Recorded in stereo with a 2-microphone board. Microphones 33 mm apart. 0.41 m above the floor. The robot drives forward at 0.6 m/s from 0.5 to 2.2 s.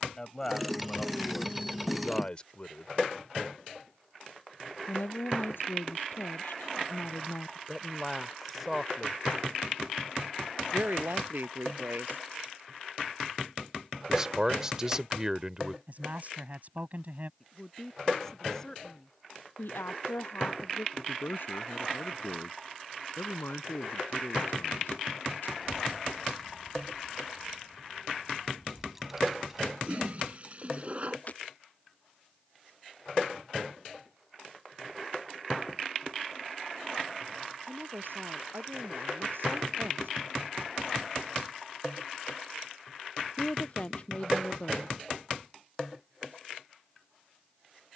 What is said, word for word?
At last he went up to her. His eyes glittered. Whenever a night's word was said, it mattered not. Benton laughed softly. Very likely, Bluegrace. The sparks disappeared into it. His master had spoken to him. It would be possible, certainly. The after half of the... But the grocer had a heart of gold, ever mindful of the good old times. I never saw an ugly man look so tense. Here the French made no abode.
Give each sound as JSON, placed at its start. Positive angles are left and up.
{"t": 0.2, "sound": "a man speaking", "side_deg": 15}
{"t": 4.9, "sound": "a woman speaking", "side_deg": 80}
{"t": 7.7, "sound": "a man speaking", "side_deg": -5}
{"t": 10.7, "sound": "a woman speaking", "side_deg": -65}
{"t": 14.1, "sound": "a man speaking", "side_deg": -20}
{"t": 15.9, "sound": "a man speaking", "side_deg": -50}
{"t": 17.4, "sound": "a woman speaking", "side_deg": 20}
{"t": 19.6, "sound": "a woman speaking", "side_deg": 85}
{"t": 21.0, "sound": "a man speaking", "side_deg": 75}
{"t": 25.6, "sound": "a child speaking", "side_deg": -10}
{"t": 29.8, "sound": "a toilet flushing", "side_deg": -40}
{"t": 31.3, "sound": "breaking glass", "side_deg": 50}
{"t": 37.6, "sound": "a woman speaking", "side_deg": -85}
{"t": 43.4, "sound": "a woman speaking", "side_deg": 40}